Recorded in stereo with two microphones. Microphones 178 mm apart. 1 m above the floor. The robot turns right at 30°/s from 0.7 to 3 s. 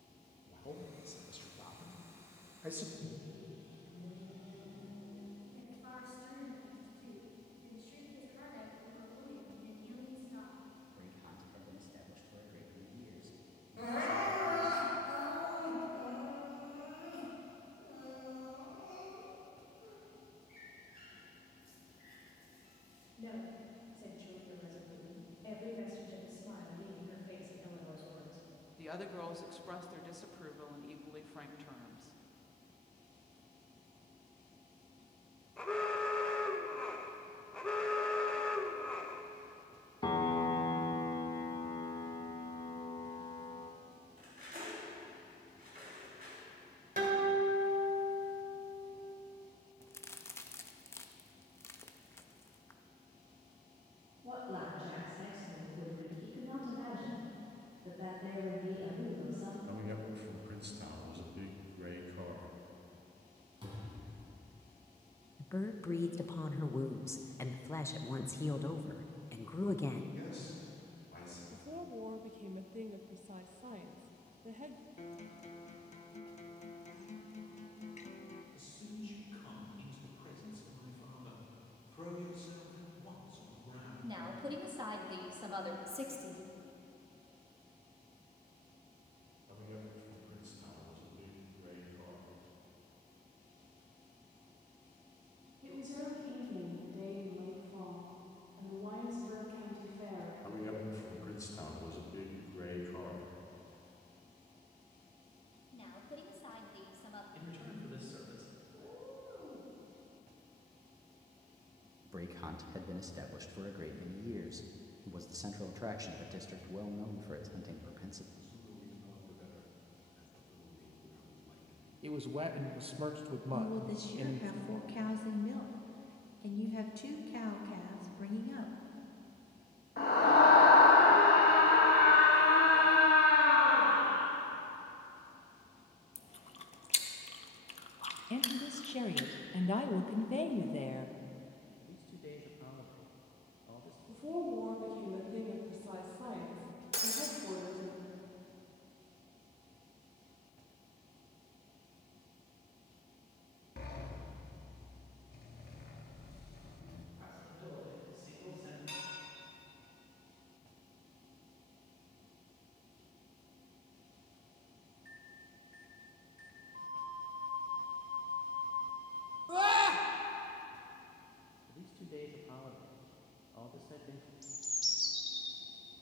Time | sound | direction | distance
0.5 | a man speaking | 45° left (ahead or behind) | 1.4 m
3.0 | a microwave | 75° left (ahead or behind) | 2 m
5.5 | a woman speaking | 85° left | 4 m
10.9 | a man speaking | 50° right (ahead or behind) | 1.9 m
13.8 | crying | 85° left | 3.5 m
20.5 | a squeak | 60° left (ahead or behind) | 3.5 m
23.2 | a woman speaking | 20° left (ahead or behind) | 4.5 m
28.8 | a woman speaking | centre (ahead or behind) | 1.0 m
35.6 | an alarm | 5° left (ahead or behind) | 0.8 m
40.0 | a piano | 25° left (ahead or behind) | 0.9 m
44.2 | cutlery clinking | 55° right (ahead or behind) | 4 m
47.0 | a guitar | 55° right (ahead or behind) | 3 m
49.8 | a crack | 15° left (ahead or behind) | 0.5 m
54.2 | a woman speaking | 40° right (ahead or behind) | 2.5 m
59.7 | a man speaking | 70° right (ahead or behind) | 1.4 m
63.6 | a cupboard door | 30° right (ahead or behind) | 2.5 m
65.4 | a woman speaking | 15° left (ahead or behind) | 0.7 m
70.1 | a man speaking | 80° left | 4 m
71.5 | a woman speaking | 45° right (ahead or behind) | 0.6 m
75.0 | a guitar | 40° left (ahead or behind) | 0.6 m
78.5 | a man speaking | 30° left (ahead or behind) | 3.5 m
84.0 | a woman speaking | 25° right (ahead or behind) | 1.4 m
85.9 | a woman speaking | 35° right (ahead or behind) | 1.4 m
89.5 | a man speaking | 45° right (ahead or behind) | 3 m
95.6 | a woman speaking | 40° right (ahead or behind) | 2.5 m
100.4 | a man speaking | 20° left (ahead or behind) | 1.9 m
105.7 | a woman speaking | 30° left (ahead or behind) | 1.4 m
107.3 | a man speaking | 10° right (ahead or behind) | 3 m
108.7 | a cat meowing | 10° right (ahead or behind) | 5 m
112.0 | a man speaking | 20° right (ahead or behind) | 0.7 m
118.3 | a man speaking | 10° left (ahead or behind) | 2.5 m
122.0 | a man speaking | 35° right (ahead or behind) | 0.7 m
123.5 | a woman speaking | 65° left (ahead or behind) | 1.1 m
130.0 | a scream | 60° left (ahead or behind) | 0.9 m
136.2 | chewing | 40° left (ahead or behind) | 0.5 m
138.3 | a woman speaking | 40° left (ahead or behind) | 0.7 m
141.8 | a man speaking | 75° left (ahead or behind) | 0.7 m
144.1 | a woman speaking | 30° right (ahead or behind) | 2 m
146.9 | breaking glass | 35° right (ahead or behind) | 1.2 m
153.8 | a sliding door | 65° left (ahead or behind) | 0.8 m
157.2 | a man speaking | 25° right (ahead or behind) | 4 m
158.9 | dishes clattering | 90° left | 5 m
165.1 | a microwave | 60° left (ahead or behind) | 1.3 m
166.7 | a flute | 50° right (ahead or behind) | 1.1 m
169.5 | a scream | 25° right (ahead or behind) | 0.8 m
171.7 | a man speaking | 20° left (ahead or behind) | 0.7 m
174.4 | a bird | centre (ahead or behind) | 1.1 m